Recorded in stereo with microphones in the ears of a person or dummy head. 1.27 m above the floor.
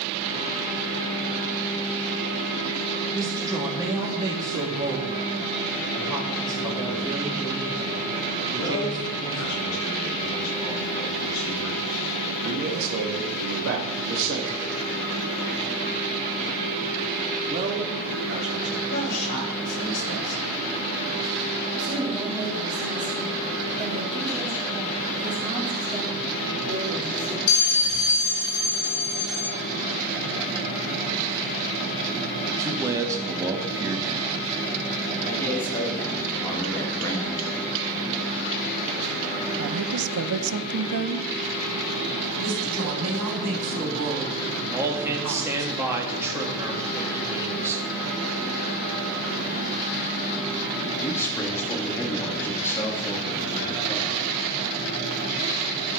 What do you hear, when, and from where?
3.1 s a woman speaking: 25° right (ahead or behind), 3 m
8.6 s a man speaking: 50° left (ahead or behind), 5 m
12.4 s a man speaking: 75° right (ahead or behind), 1.7 m
17.5 s a man speaking: 30° right (ahead or behind), 1.3 m
18.9 s a man speaking: 60° left (ahead or behind), 5.5 m
21.8 s a woman speaking: 30° right (ahead or behind), 2.5 m
27.5 s a bell: 65° left (ahead or behind), 2.5 m
32.5 s a man speaking: 20° right (ahead or behind), 1.2 m
35.2 s a man speaking: 10° left (ahead or behind), 3 m
39.6 s a woman speaking: 80° right, 1.0 m
42.4 s a woman speaking: 85° right, 4 m
44.7 s a man speaking: 20° right (ahead or behind), 2 m
51.0 s a man speaking: 10° left (ahead or behind), 2 m